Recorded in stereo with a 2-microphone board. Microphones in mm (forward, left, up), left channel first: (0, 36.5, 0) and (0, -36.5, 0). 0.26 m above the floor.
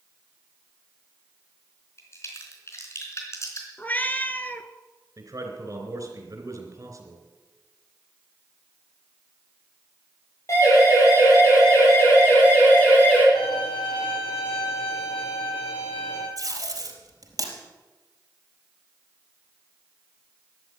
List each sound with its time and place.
2.0 s a crack: 40° left (ahead or behind), 4 m
3.8 s a cat meowing: 20° left (ahead or behind), 1.0 m
5.2 s a man speaking: 45° right (ahead or behind), 3 m
10.5 s a siren: 45° left (ahead or behind), 9.5 m; by 13.2 s 25° left (ahead or behind), 9.5 m
13.3 s a violin: 80° left, 5.5 m
16.4 s tape being pulled: 55° right (ahead or behind), 4.5 m